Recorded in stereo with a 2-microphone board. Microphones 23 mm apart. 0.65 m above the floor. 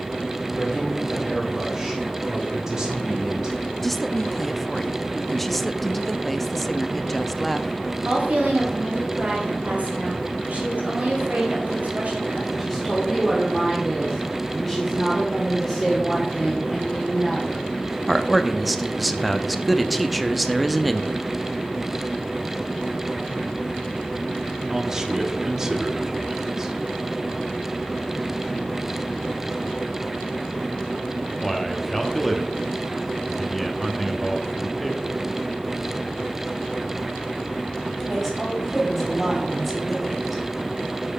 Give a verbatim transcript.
Breaking an airbrush on a disobedient. Just let me play it for you. And she slipped into the place the singer had just left. All feeling of new pride had passed now. She was only afraid of the expression of it. She's told me what her mind is, and she's not willing to say one thing and mean another. Our organist is about as good a teacher as there is in England. John Swift considered it. Why, I calculated it, and yet hunting a ball from the paper. Makes all kids alive and significant.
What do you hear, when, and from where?
0.6 s a man speaking: 10° right (ahead or behind), 4 m; by 3.6 s 30° right (ahead or behind), 2 m
3.8 s a woman speaking: centre (ahead or behind), 0.5 m
8.1 s a woman speaking: 70° right (ahead or behind), 3 m
12.6 s a woman speaking: centre (ahead or behind), 1.8 m
18.1 s a man speaking: 5° right (ahead or behind), 0.6 m
24.7 s a man speaking: 20° right (ahead or behind), 1.1 m
31.4 s a man speaking: centre (ahead or behind), 1.0 m
38.0 s a woman speaking: 5° right (ahead or behind), 4.5 m